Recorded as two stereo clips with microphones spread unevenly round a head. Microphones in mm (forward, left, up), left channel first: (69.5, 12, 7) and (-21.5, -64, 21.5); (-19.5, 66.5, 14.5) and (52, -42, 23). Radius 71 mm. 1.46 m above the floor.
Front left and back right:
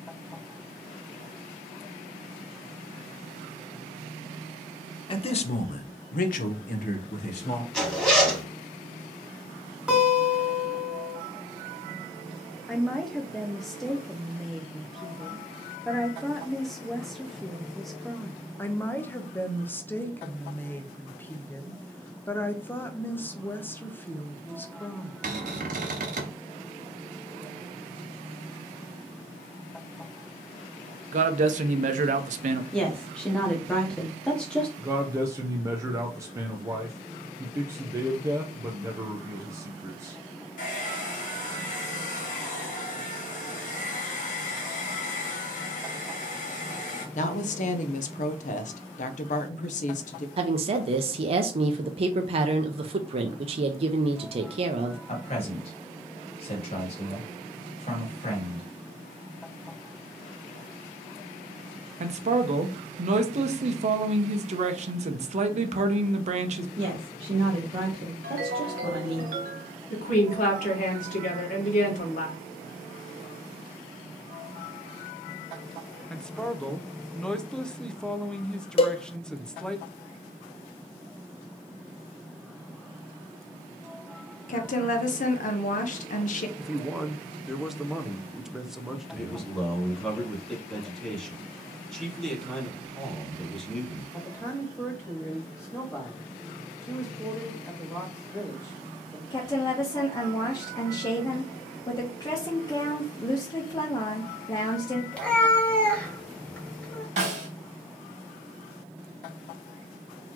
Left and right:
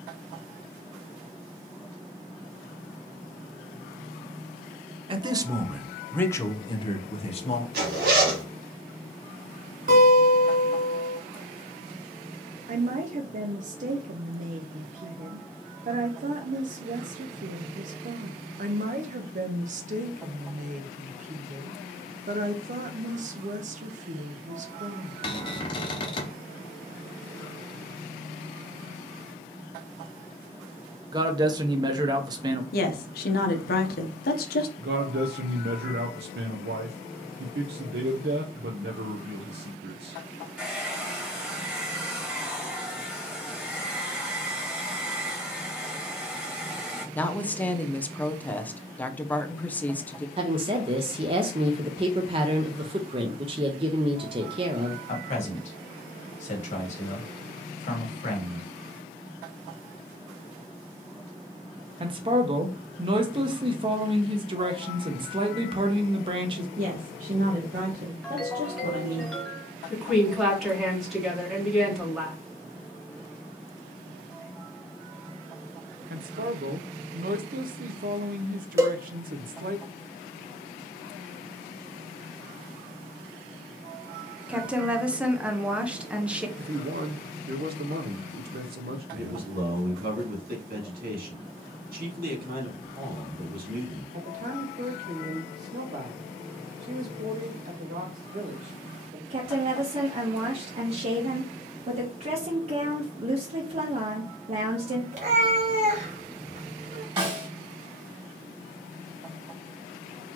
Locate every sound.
5.1 s a man speaking: 5° right, 0.7 m; by 7.6 s 85° left, 1.2 m
7.7 s a zipper: 45° right, 2.0 m
9.9 s a guitar: 65° right, 2.5 m
12.7 s a woman speaking: 45° right, 0.5 m
18.6 s a woman speaking: 30° right, 0.8 m
25.2 s a cupboard door: 175° right, 0.6 m
31.1 s a man speaking: 120° right, 0.7 m
32.7 s a woman speaking: 125° left, 0.9 m
34.8 s a man speaking: 75° right, 0.7 m
40.6 s a hair dryer: 30° left, 1.6 m
47.1 s a woman speaking: 45° left, 0.6 m
50.4 s a woman speaking: 110° right, 0.5 m
55.1 s a man speaking: 90° left, 1.6 m
62.0 s a man speaking: 110° right, 0.8 m
66.8 s a woman speaking: 95° right, 1.2 m
68.2 s a ringtone: 145° right, 1.2 m
69.9 s a woman speaking: 35° left, 1.2 m
76.1 s a man speaking: 45° right, 0.6 m
78.8 s a cowbell: 5° left, 0.5 m
84.5 s a woman speaking: 25° left, 0.8 m
86.6 s a man speaking: 55° right, 0.7 m
89.2 s a man speaking: 45° right, 2 m
94.1 s a man speaking: 35° right, 1.6 m
99.3 s a woman speaking: 20° right, 1.0 m
105.1 s a cat meowing: 40° right, 1.2 m
107.2 s a snare drum: 115° right, 2 m